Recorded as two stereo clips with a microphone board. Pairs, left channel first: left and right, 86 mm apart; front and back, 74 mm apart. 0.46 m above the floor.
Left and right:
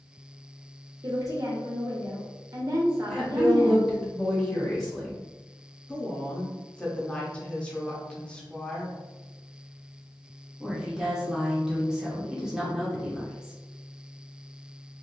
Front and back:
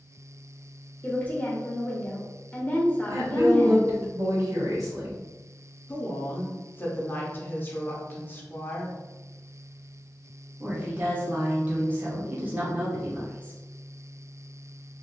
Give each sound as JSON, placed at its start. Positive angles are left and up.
{"t": 1.0, "sound": "a woman speaking", "azimuth_deg": -60, "distance_m": 1.1}
{"t": 3.1, "sound": "a woman speaking", "azimuth_deg": 175, "distance_m": 1.8}
{"t": 5.9, "sound": "a woman speaking", "azimuth_deg": 25, "distance_m": 0.8}
{"t": 10.6, "sound": "a woman speaking", "azimuth_deg": -160, "distance_m": 0.8}